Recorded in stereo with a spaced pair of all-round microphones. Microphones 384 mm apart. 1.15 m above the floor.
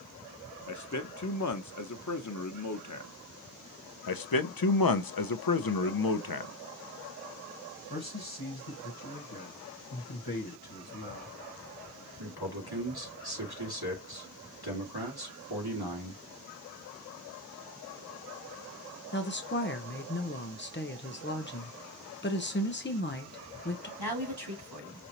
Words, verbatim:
I spent two months as a prisoner in Motown. I spent two months as a prisoner in Motown. Percy seized the picture of death and conveyed it to his mouth. Republicans, sixty-six. Democrats, forty-nine. Now the squire made no long stay at his lodging, but as soon as he might, went to... Now we've a treat for you.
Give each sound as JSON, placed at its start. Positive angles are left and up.
{"t": 0.7, "sound": "a man speaking", "side_deg": 50, "distance_m": 0.8}
{"t": 4.1, "sound": "a man speaking", "side_deg": 65, "distance_m": 0.6}
{"t": 7.9, "sound": "a man speaking", "side_deg": 60, "distance_m": 1.4}
{"t": 12.2, "sound": "a man speaking", "side_deg": -75, "distance_m": 2.5}
{"t": 19.1, "sound": "a woman speaking", "side_deg": 30, "distance_m": 0.8}
{"t": 24.0, "sound": "a woman speaking", "side_deg": -80, "distance_m": 2.5}